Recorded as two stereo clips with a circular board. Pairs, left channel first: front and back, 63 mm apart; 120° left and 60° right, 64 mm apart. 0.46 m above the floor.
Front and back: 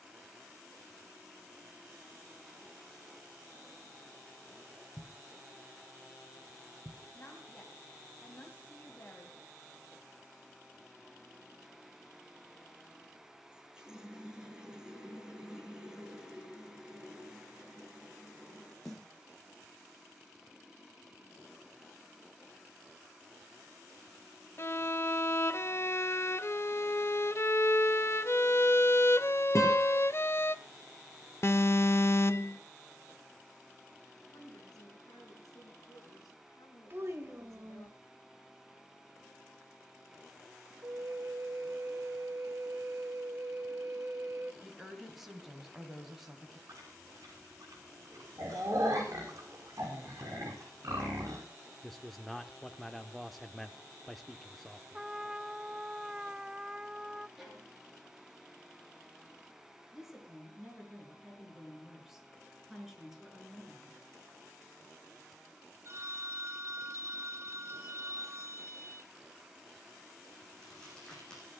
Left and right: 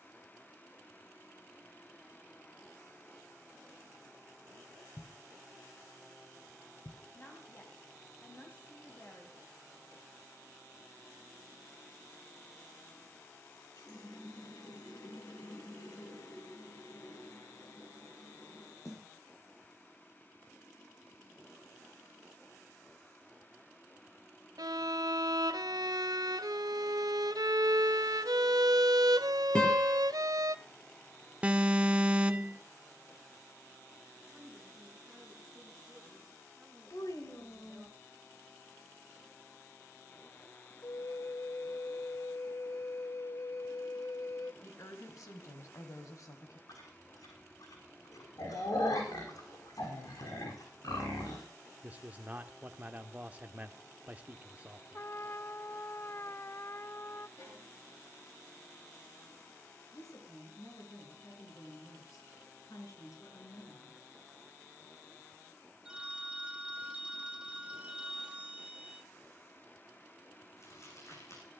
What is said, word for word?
Not yet. I must see you very soon. Symptoms are those of suffocation. This was not what Madame Voss had meant by speaking softly. Discipline never did have been getting worse. Punishments were unlimited.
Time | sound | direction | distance
5.0 | a thud | 160° left | 2.0 m
7.2 | a woman speaking | 60° left | 2.5 m
13.5 | a running tap | 105° left | 4.5 m
18.9 | a snare drum | 85° left | 6.5 m
24.6 | a violin | 50° right | 0.6 m
29.6 | a guitar | 40° left | 5 m
31.4 | an alarm | straight ahead | 0.7 m
34.3 | a woman speaking | 25° left | 4.5 m
36.9 | a child speaking | 130° left | 1.8 m
40.8 | a flute | 145° left | 0.8 m
44.6 | a woman speaking | 90° left | 3 m
46.7 | chewing | 140° left | 5 m
51.8 | a man speaking | 90° right | 0.8 m
54.9 | a trumpet | 110° left | 0.5 m
57.4 | a violin | 95° left | 5 m
59.9 | a woman speaking | 95° left | 7 m
65.8 | a phone ringing | 135° right | 1.3 m
70.6 | crumpling | 80° left | 10 m